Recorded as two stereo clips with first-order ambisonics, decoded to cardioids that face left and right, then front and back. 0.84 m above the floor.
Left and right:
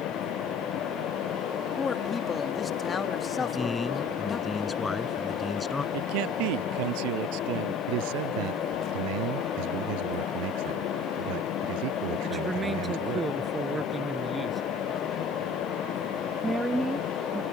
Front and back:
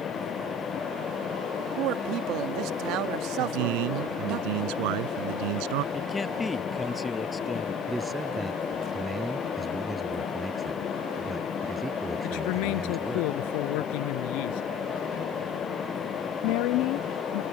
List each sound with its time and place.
1.6 s a man speaking: 160° left
3.4 s a man speaking: 170° left
5.9 s a man speaking: 75° right
7.9 s a man speaking: 95° right
12.2 s a man speaking: 15° right
16.4 s a woman speaking: 10° right